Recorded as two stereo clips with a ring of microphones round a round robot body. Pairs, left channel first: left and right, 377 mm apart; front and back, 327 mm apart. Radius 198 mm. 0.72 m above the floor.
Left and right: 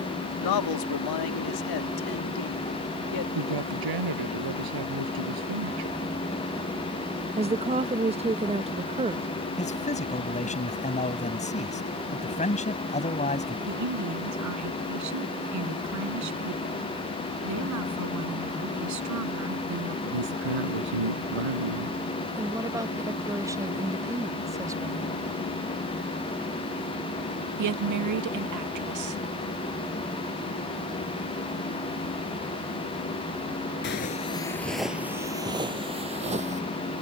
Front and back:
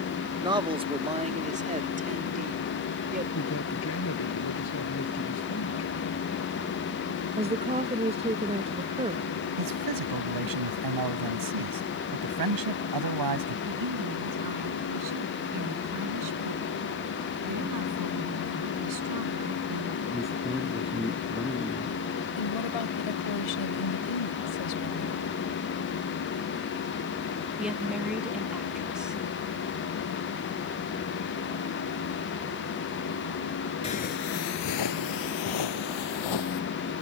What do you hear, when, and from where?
0.4 s a man speaking: 105° left; by 3.2 s 120° left
3.4 s a woman speaking: 55° right
7.4 s a woman speaking: 140° right
9.6 s a man speaking: 165° left
13.7 s a woman speaking: 135° right
20.1 s a man speaking: 90° right
22.4 s a woman speaking: 10° right
27.6 s a woman speaking: 95° right
33.8 s footsteps: 55° left; by 36.6 s 20° right